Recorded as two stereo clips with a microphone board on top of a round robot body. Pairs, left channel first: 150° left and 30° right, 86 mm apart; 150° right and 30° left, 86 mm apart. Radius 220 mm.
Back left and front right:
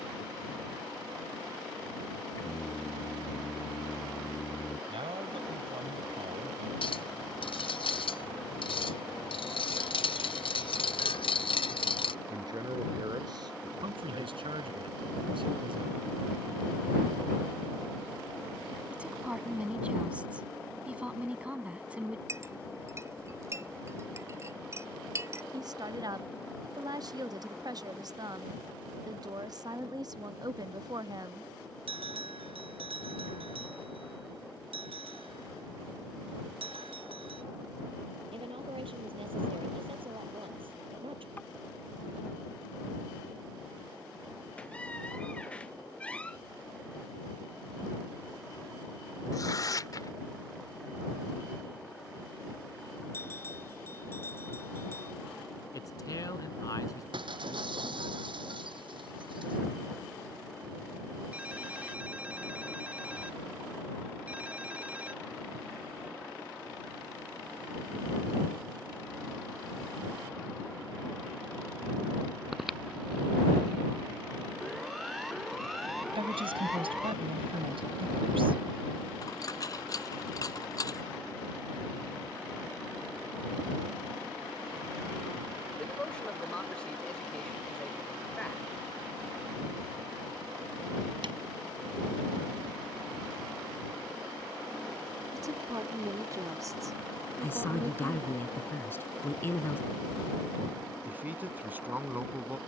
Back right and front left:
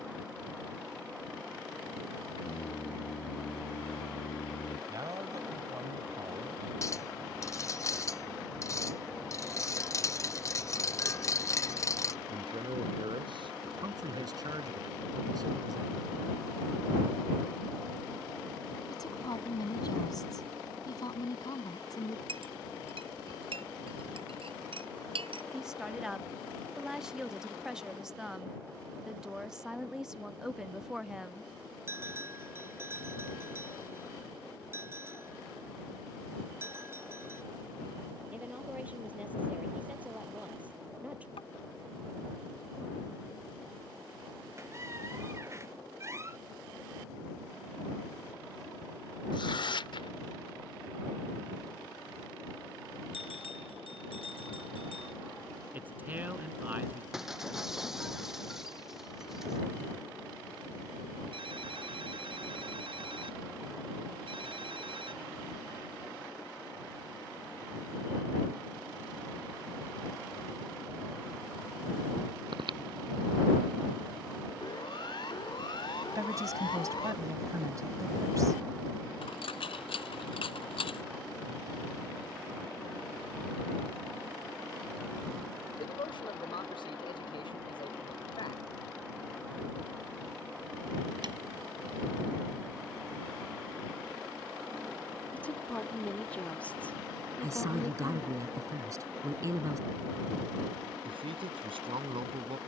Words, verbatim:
General Harris. The country has charged it. So what is that? He took part in many jousts. He fought many combats and with... He started up. The latch yielded to the pressure of his thumb. The door silently swung open before him. If an operation was necessary, he said so at once. Much its tail and eyes beverages composed partly of fermented liquors. The devotion of democracy to education is a fact. He took part in many jousts. I saw you Gallivray at the first, when Annabelle defeated the strong local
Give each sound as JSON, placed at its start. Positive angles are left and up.
{"t": 2.4, "sound": "singing", "azimuth_deg": -160}
{"t": 4.9, "sound": "a man speaking", "azimuth_deg": -20}
{"t": 6.8, "sound": "a clink", "azimuth_deg": 155}
{"t": 12.3, "sound": "a man speaking", "azimuth_deg": 10}
{"t": 13.8, "sound": "a man speaking", "azimuth_deg": -10}
{"t": 18.9, "sound": "a woman speaking", "azimuth_deg": -105}
{"t": 22.3, "sound": "a clink", "azimuth_deg": 30}
{"t": 25.5, "sound": "a woman speaking", "azimuth_deg": -50}
{"t": 31.9, "sound": "a bell", "azimuth_deg": -30}
{"t": 38.3, "sound": "a woman speaking", "azimuth_deg": -45}
{"t": 41.4, "sound": "tapping", "azimuth_deg": -140}
{"t": 44.6, "sound": "a squeak", "azimuth_deg": 75}
{"t": 49.3, "sound": "tearing paper", "azimuth_deg": -165}
{"t": 53.1, "sound": "a bell", "azimuth_deg": -145}
{"t": 55.7, "sound": "a man speaking", "azimuth_deg": 100}
{"t": 57.1, "sound": "breaking glass", "azimuth_deg": -55}
{"t": 61.3, "sound": "a ringtone", "azimuth_deg": 45}
{"t": 72.5, "sound": "breathing", "azimuth_deg": 55}
{"t": 74.6, "sound": "a siren", "azimuth_deg": -120}
{"t": 76.2, "sound": "a woman speaking", "azimuth_deg": -20}
{"t": 79.2, "sound": "a dropped coin", "azimuth_deg": -160}
{"t": 85.8, "sound": "a man speaking", "azimuth_deg": -130}
{"t": 91.2, "sound": "tapping", "azimuth_deg": -5}
{"t": 95.3, "sound": "a woman speaking", "azimuth_deg": -75}
{"t": 97.4, "sound": "a woman speaking", "azimuth_deg": 85}
{"t": 101.0, "sound": "a man speaking", "azimuth_deg": 40}